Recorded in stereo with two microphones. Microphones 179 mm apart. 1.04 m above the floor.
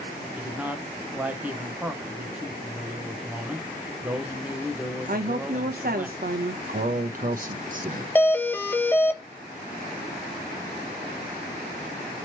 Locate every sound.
0.4 s a man speaking: 10° right (ahead or behind), 0.7 m
5.1 s a woman speaking: 55° right (ahead or behind), 0.7 m
6.7 s a man speaking: 50° right (ahead or behind), 0.7 m
8.2 s a doorbell: 10° left (ahead or behind), 0.6 m